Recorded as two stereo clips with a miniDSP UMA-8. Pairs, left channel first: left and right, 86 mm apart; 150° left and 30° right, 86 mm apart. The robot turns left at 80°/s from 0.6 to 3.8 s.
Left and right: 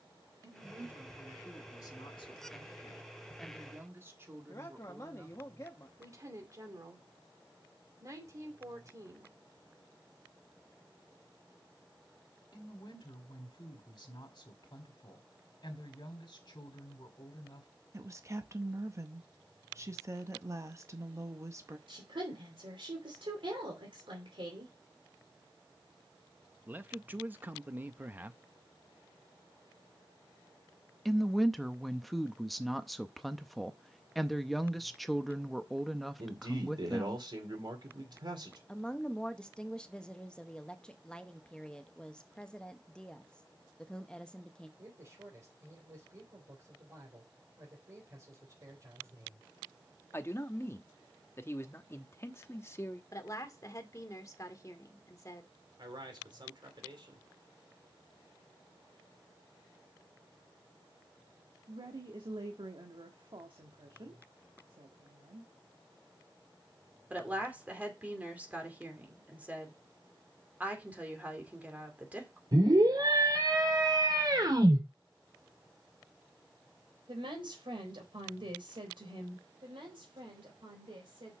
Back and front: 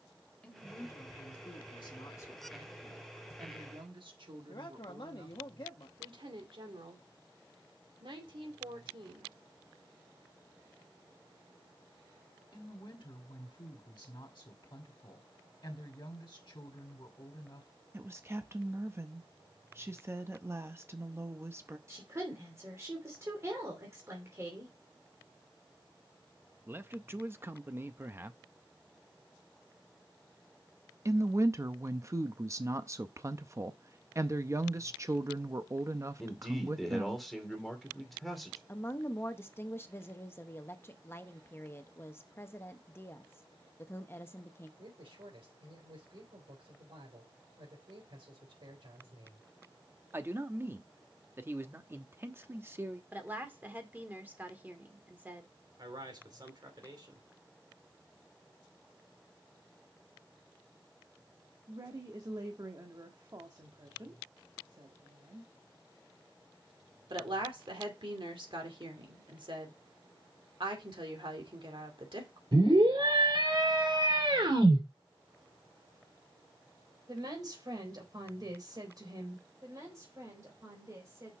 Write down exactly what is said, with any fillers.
This marks your birthday, and the youngest children You're after my money, you won't get much. Lieutenant General, nineteen fourteen. In the winter, when food was not so plentiful, and their youngest children were old enough... It was Captain Mervyn, she said at last in a low whisper. She couldn't answer. She was too ill, explained Katie. Left it to his company, perhaps. In the winter, when food was not so plentiful, and their youngest children were old enough Indeed, to come with they them. They all seemed remarkably taciturn. Among the more distinguished visitors of the electric lighting period was President Diaz, with whom Edison became... Read the shortest and yet most beautiful books of the Bible, or the three epistles which bear John's name. I do not mean that he was not intensely serious. But at last the head bee nurse got a hearing and said, I rise with some trepidation. Reddy is laboring under a false impression, said Anne. But at last the head bee nurse got a hearing and said, I can tell you how you can get out of the difficulty. The man's friend upon this said to him, The man's friend upon this said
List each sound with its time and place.
0.4 s a woman speaking: 135° right, 1.6 m; by 5.4 s 30° right, 1.6 m
4.5 s a man speaking: 135° left, 0.9 m
6.0 s a woman speaking: 40° right, 2.5 m
12.5 s a woman speaking: 115° left, 1.9 m
17.9 s a woman speaking: 70° right, 0.8 m
21.9 s a woman speaking: 85° right, 3 m
26.7 s a man speaking: 50° right, 0.6 m
31.1 s a woman speaking: straight ahead, 0.6 m
36.2 s a man speaking: 120° right, 2.5 m
38.7 s a woman speaking: 160° left, 0.9 m
44.8 s a man speaking: 40° right, 3.5 m
50.1 s a man speaking: 30° left, 1.0 m
53.1 s a woman speaking: 40° left, 1.8 m
55.8 s a man speaking: 65° right, 2.5 m
61.7 s a woman speaking: 70° right, 1.2 m
67.1 s a woman speaking: 20° right, 2.5 m
72.5 s a scream: 50° right, 3 m
77.1 s a woman speaking: 70° right, 3.5 m
79.6 s a woman speaking: 75° right, 3.5 m